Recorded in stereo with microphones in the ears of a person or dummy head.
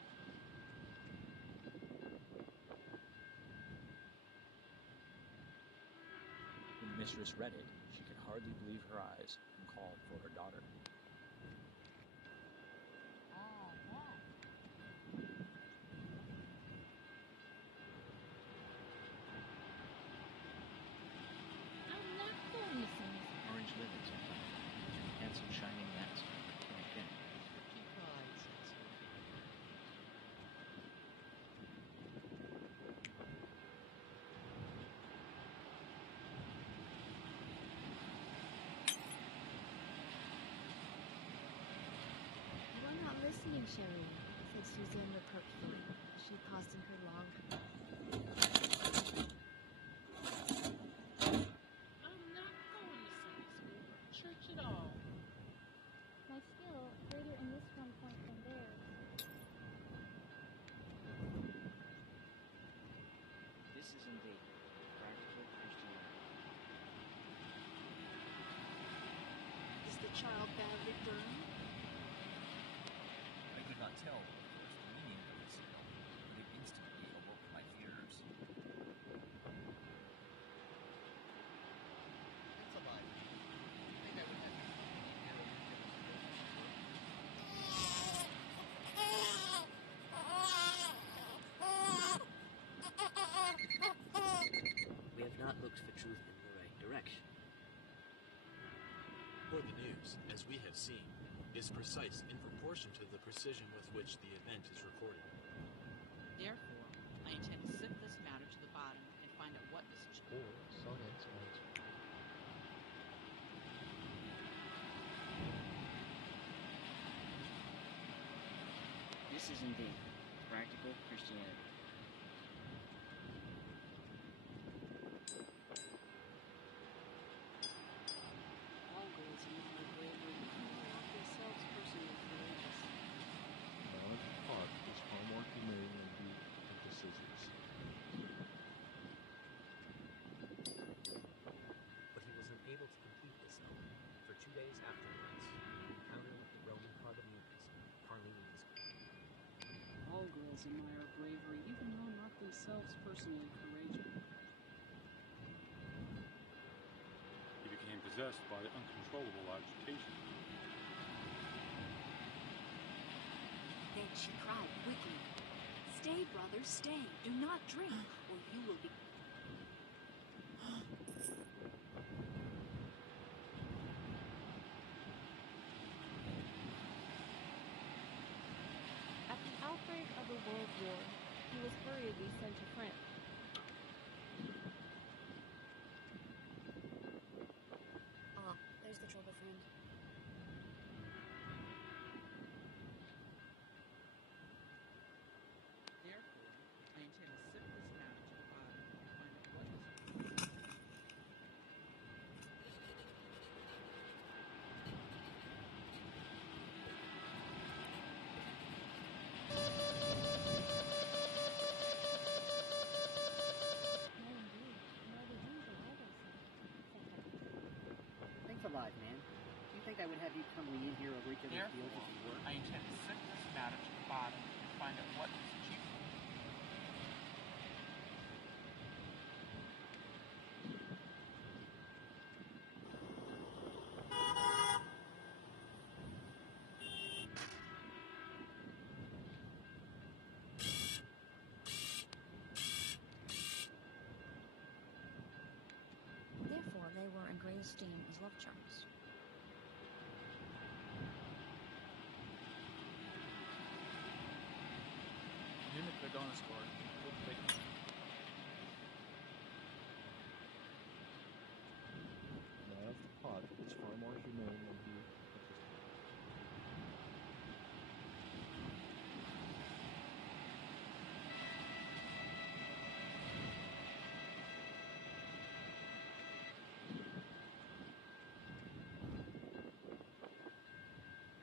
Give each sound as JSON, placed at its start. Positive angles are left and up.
{"t": 6.8, "sound": "a man speaking", "side_deg": -20}
{"t": 13.3, "sound": "a woman speaking", "side_deg": 30}
{"t": 21.9, "sound": "a woman speaking", "side_deg": -30}
{"t": 23.4, "sound": "a man speaking", "side_deg": 10}
{"t": 27.7, "sound": "a man speaking", "side_deg": 40}
{"t": 33.0, "sound": "a finger snap", "side_deg": 60}
{"t": 38.9, "sound": "breaking glass", "side_deg": 45}
{"t": 42.7, "sound": "a woman speaking", "side_deg": 70}
{"t": 47.5, "sound": "a cupboard door", "side_deg": -20}
{"t": 52.0, "sound": "a woman speaking", "side_deg": 25}
{"t": 56.3, "sound": "a woman speaking", "side_deg": 25}
{"t": 59.2, "sound": "breaking glass", "side_deg": 40}
{"t": 63.7, "sound": "a man speaking", "side_deg": -45}
{"t": 69.9, "sound": "a woman speaking", "side_deg": 75}
{"t": 73.5, "sound": "a man speaking", "side_deg": -55}
{"t": 82.6, "sound": "a man speaking", "side_deg": 60}
{"t": 87.4, "sound": "a baby crying", "side_deg": 45}
{"t": 93.5, "sound": "an alarm clock", "side_deg": -65}
{"t": 95.2, "sound": "a man speaking", "side_deg": 60}
{"t": 99.5, "sound": "a man speaking", "side_deg": 70}
{"t": 106.4, "sound": "a woman speaking", "side_deg": -70}
{"t": 110.3, "sound": "a man speaking", "side_deg": 30}
{"t": 111.8, "sound": "a finger snap", "side_deg": 35}
{"t": 119.3, "sound": "a man speaking", "side_deg": 50}
{"t": 125.3, "sound": "tapping", "side_deg": 65}
{"t": 128.9, "sound": "a woman speaking", "side_deg": 25}
{"t": 133.8, "sound": "a man speaking", "side_deg": 75}
{"t": 140.7, "sound": "tapping", "side_deg": 30}
{"t": 142.2, "sound": "a man speaking", "side_deg": 65}
{"t": 148.8, "sound": "a sliding door", "side_deg": 5}
{"t": 150.1, "sound": "a woman speaking", "side_deg": -60}
{"t": 157.6, "sound": "a man speaking", "side_deg": 10}
{"t": 163.9, "sound": "a woman speaking", "side_deg": 80}
{"t": 167.9, "sound": "a gasp", "side_deg": -60}
{"t": 171.1, "sound": "a dropped coin", "side_deg": -45}
{"t": 179.3, "sound": "a woman speaking", "side_deg": -10}
{"t": 183.6, "sound": "a snare drum", "side_deg": 30}
{"t": 188.4, "sound": "a woman speaking", "side_deg": -45}
{"t": 196.0, "sound": "a woman speaking", "side_deg": -50}
{"t": 200.0, "sound": "a bell", "side_deg": 45}
{"t": 202.6, "sound": "writing", "side_deg": 55}
{"t": 209.5, "sound": "an alarm", "side_deg": 15}
{"t": 214.2, "sound": "a woman speaking", "side_deg": -35}
{"t": 218.5, "sound": "a man speaking", "side_deg": -15}
{"t": 221.5, "sound": "a woman speaking", "side_deg": -5}
{"t": 232.8, "sound": "a car horn", "side_deg": 40}
{"t": 237.4, "sound": "an explosion", "side_deg": -65}
{"t": 240.6, "sound": "a camera shutter", "side_deg": 80}
{"t": 246.5, "sound": "a woman speaking", "side_deg": -80}
{"t": 255.7, "sound": "a man speaking", "side_deg": 0}
{"t": 257.5, "sound": "breaking glass", "side_deg": 20}
{"t": 262.6, "sound": "a man speaking", "side_deg": -40}
{"t": 271.3, "sound": "a violin", "side_deg": 65}